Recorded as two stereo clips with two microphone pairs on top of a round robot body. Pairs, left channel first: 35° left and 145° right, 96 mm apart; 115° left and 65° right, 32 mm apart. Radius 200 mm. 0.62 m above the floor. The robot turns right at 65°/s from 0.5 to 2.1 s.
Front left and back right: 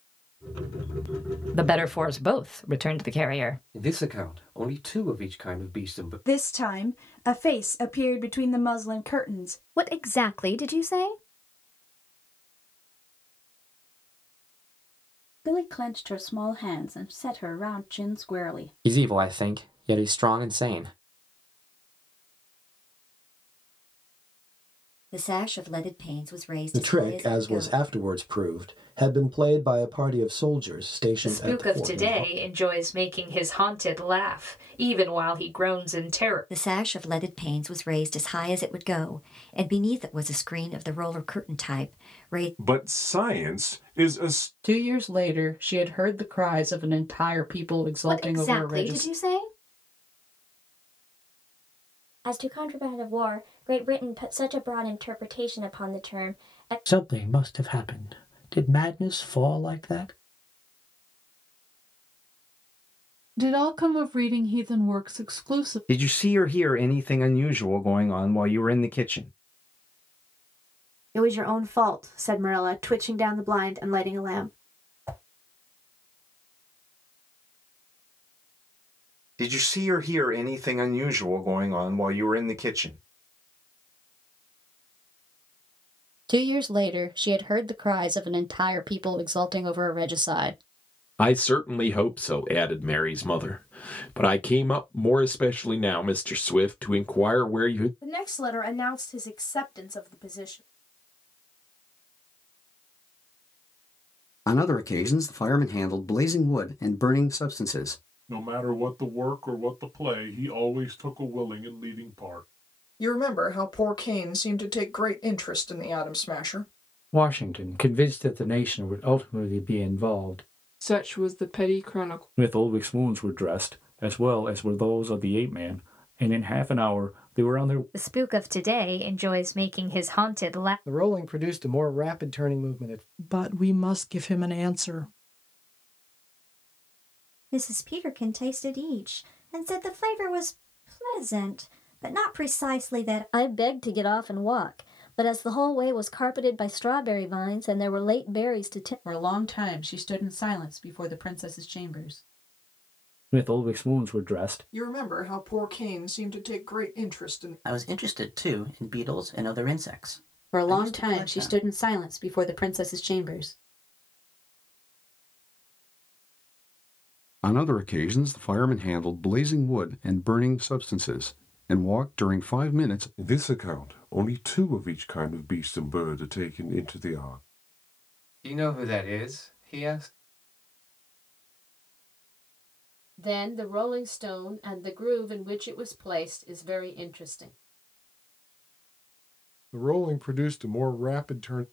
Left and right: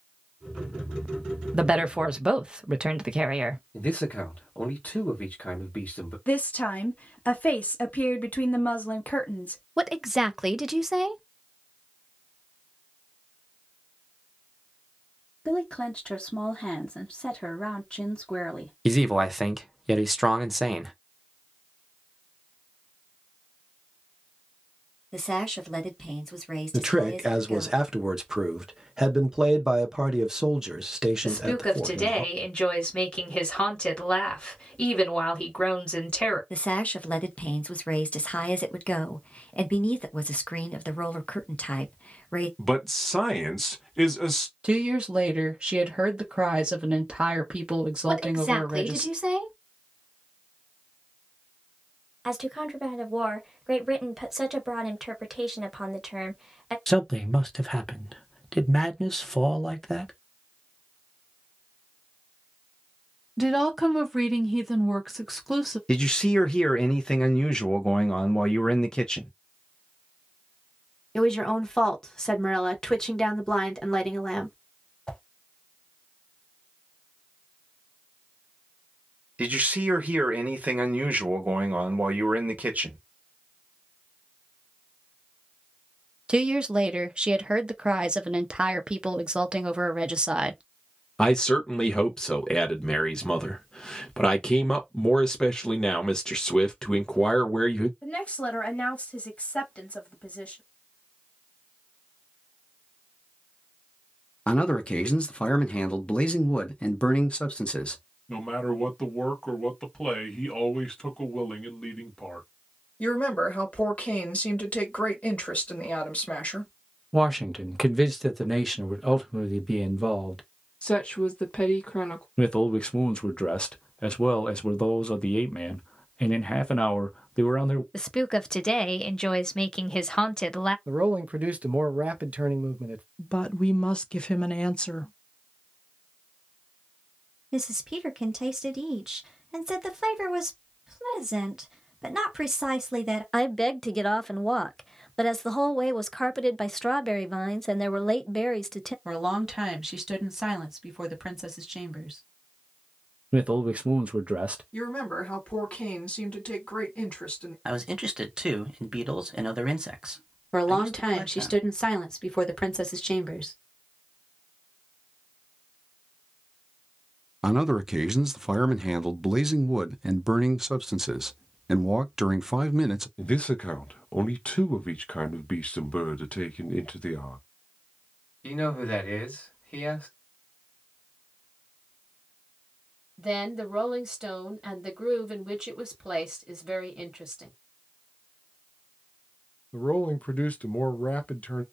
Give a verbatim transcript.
The better for us both, returned the carrier. In this account, only two of each kind of beastum, but... This time, a face appeared between the muslin curtains. What exactly did you say? Billy clenched her small hands and set her round chin squarely. He's evil, I think, yet he's strong and sane. The sash of leaded panes was raised. The trick, as was afterwards proved, had been played by a party of soldiers stationed at the fort. The spook of today enjoys making his haunted laugh, even while he groans in terror. The sash of leaded panes was raised as high as it would go, and beneath it was a screen of the roller curtain type. Raised. But science is a... Two years later, she had heard the cries of an entire people exulting over a registry. What exactly did you say? As to contraband of war, Great Britain put such a broad interpretation upon the term. Something must have happened. Did madness fall like that? Did it all come of reading heathen works exclusively? Did you see or hear anything unusual going on while you were in the kitchen? It was your own fault, said Marilla, twitching down the blind and lighting a lamp. Did you see or hear anything unusual going on while you were in the kitchen? Two years later, she had heard the cries of an entire people exulting over a regicide. I certainly hope so, added Mary's mother. But I came up more especially now, Mister Swift, to inquire where you had... The next letter announced his acceptance of the position. On other occasions, the fireman handled blazing wood and burning substances. No matter what the work or what the play, he always took a willing and leading part. You remember how poor Kane seemed to take great interest in the Atom Smasher. Washington, convinced that the nation would ultimately be involved. Such was the petty chronicle. With Ulrich's wounds were dressed, as well as were those of the ape-man, and in half an hour they were on their... The spook of today enjoys making his haunted laugh. The rolling produced a more rapid turning movement. But we must give him an answer. Missus Peterkin tasted each, and said the flavor was pleasant, but not precisely that. I begged to get off and walk, but as the whole way was carpeted by strawberry vines, and there were late berries to tip... For a long time she stood in silence before the princess's chambers. With Ulrich's wounds were dressed. You remember how poor Kane seemed to take great interest in... I was interested, too, in beetles and other insects. For a long time she them. stood in silence before the princess's chambers. On other occasions, the fireman handled blazing wood and burning substances, and walked during five minutes. In this account, only two of each kind of beast and bird are taken into the ark. Do you know who that is? He asked. Then the rolling stone and the groove in which it was placed is very interesting. The rolling produced a more rapid turn.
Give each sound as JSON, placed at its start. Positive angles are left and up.
{"t": 1.5, "sound": "a woman speaking", "azimuth_deg": -75, "distance_m": 0.7}
{"t": 3.7, "sound": "a man speaking", "azimuth_deg": 125, "distance_m": 1.0}
{"t": 6.3, "sound": "a woman speaking", "azimuth_deg": 90, "distance_m": 1.0}
{"t": 9.8, "sound": "a woman speaking", "azimuth_deg": 5, "distance_m": 0.7}
{"t": 15.4, "sound": "a woman speaking", "azimuth_deg": 75, "distance_m": 1.2}
{"t": 18.9, "sound": "a man speaking", "azimuth_deg": -155, "distance_m": 0.7}
{"t": 25.1, "sound": "a woman speaking", "azimuth_deg": 35, "distance_m": 1.4}
{"t": 26.7, "sound": "a man speaking", "azimuth_deg": -135, "distance_m": 0.7}
{"t": 31.2, "sound": "a woman speaking", "azimuth_deg": 155, "distance_m": 1.6}
{"t": 36.5, "sound": "a woman speaking", "azimuth_deg": 110, "distance_m": 0.8}
{"t": 42.6, "sound": "a man speaking", "azimuth_deg": -175, "distance_m": 1.0}
{"t": 44.6, "sound": "a woman speaking", "azimuth_deg": -85, "distance_m": 0.9}
{"t": 48.1, "sound": "a woman speaking", "azimuth_deg": -15, "distance_m": 1.6}
{"t": 52.2, "sound": "a woman speaking", "azimuth_deg": -145, "distance_m": 1.1}
{"t": 56.9, "sound": "a man speaking", "azimuth_deg": 30, "distance_m": 0.8}
{"t": 63.4, "sound": "a woman speaking", "azimuth_deg": -150, "distance_m": 0.7}
{"t": 65.9, "sound": "a man speaking", "azimuth_deg": 70, "distance_m": 0.6}
{"t": 71.2, "sound": "a woman speaking", "azimuth_deg": 170, "distance_m": 1.0}
{"t": 75.1, "sound": "a whoosh", "azimuth_deg": 165, "distance_m": 0.7}
{"t": 79.4, "sound": "a man speaking", "azimuth_deg": -90, "distance_m": 1.1}
{"t": 86.3, "sound": "a woman speaking", "azimuth_deg": -115, "distance_m": 0.7}
{"t": 91.2, "sound": "a man speaking", "azimuth_deg": 75, "distance_m": 0.8}
{"t": 98.0, "sound": "a woman speaking", "azimuth_deg": 70, "distance_m": 1.6}
{"t": 104.5, "sound": "a man speaking", "azimuth_deg": 70, "distance_m": 0.9}
{"t": 108.3, "sound": "a man speaking", "azimuth_deg": 170, "distance_m": 1.2}
{"t": 113.0, "sound": "a woman speaking", "azimuth_deg": 75, "distance_m": 1.4}
{"t": 117.1, "sound": "a man speaking", "azimuth_deg": 20, "distance_m": 1.0}
{"t": 120.8, "sound": "a woman speaking", "azimuth_deg": 105, "distance_m": 0.8}
{"t": 122.4, "sound": "a man speaking", "azimuth_deg": 150, "distance_m": 0.7}
{"t": 127.9, "sound": "a woman speaking", "azimuth_deg": 165, "distance_m": 0.6}
{"t": 130.9, "sound": "a man speaking", "azimuth_deg": -55, "distance_m": 0.6}
{"t": 133.2, "sound": "a woman speaking", "azimuth_deg": 120, "distance_m": 0.5}
{"t": 137.5, "sound": "a woman speaking", "azimuth_deg": -115, "distance_m": 1.0}
{"t": 143.3, "sound": "a woman speaking", "azimuth_deg": 35, "distance_m": 0.6}
{"t": 149.1, "sound": "a woman speaking", "azimuth_deg": 5, "distance_m": 1.2}
{"t": 153.3, "sound": "a man speaking", "azimuth_deg": -75, "distance_m": 0.6}
{"t": 154.7, "sound": "a woman speaking", "azimuth_deg": 60, "distance_m": 1.3}
{"t": 157.7, "sound": "a man speaking", "azimuth_deg": -115, "distance_m": 1.0}
{"t": 160.5, "sound": "a woman speaking", "azimuth_deg": 50, "distance_m": 1.2}
{"t": 167.4, "sound": "a man speaking", "azimuth_deg": -5, "distance_m": 0.5}
{"t": 173.2, "sound": "a man speaking", "azimuth_deg": 75, "distance_m": 0.7}
{"t": 178.4, "sound": "a man speaking", "azimuth_deg": 115, "distance_m": 1.5}
{"t": 183.2, "sound": "a woman speaking", "azimuth_deg": -130, "distance_m": 1.3}
{"t": 189.7, "sound": "a man speaking", "azimuth_deg": 110, "distance_m": 0.6}